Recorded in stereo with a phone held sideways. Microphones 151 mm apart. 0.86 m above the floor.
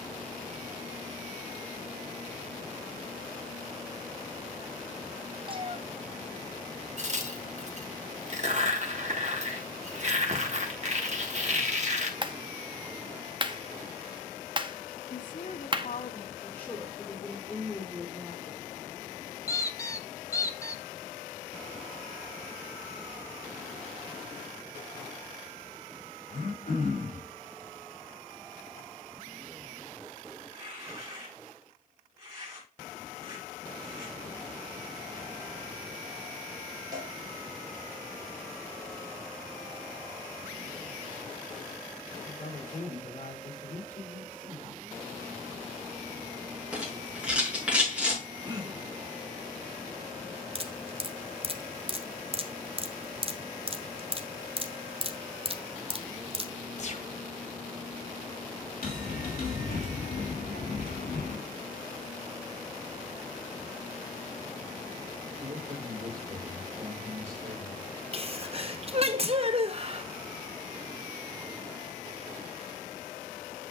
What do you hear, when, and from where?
5.5 s a cat meowing: 35° right (ahead or behind), 0.5 m
7.0 s a crack: 50° right (ahead or behind), 1.4 m
12.2 s a clap: 30° right (ahead or behind), 0.7 m
15.1 s a woman speaking: 65° left (ahead or behind), 1.0 m
16.4 s a woman speaking: 15° left (ahead or behind), 3 m
19.5 s a squeak: 20° left (ahead or behind), 0.6 m
26.3 s throat clearing: 65° left (ahead or behind), 3.5 m
30.4 s tearing paper: 25° right (ahead or behind), 5 m
36.9 s a cowbell: 25° right (ahead or behind), 3 m
42.2 s a man speaking: 60° left (ahead or behind), 3.5 m
46.7 s a rattle: 5° right (ahead or behind), 5.5 m
48.5 s throat clearing: 25° right (ahead or behind), 1.4 m
50.5 s dripping: 40° right (ahead or behind), 0.7 m
56.8 s a gunshot: 50° left (ahead or behind), 1.1 m
58.8 s a bell: 75° left (ahead or behind), 2.5 m
65.4 s a man speaking: 50° right (ahead or behind), 3 m
68.1 s a sneeze: 40° right (ahead or behind), 0.9 m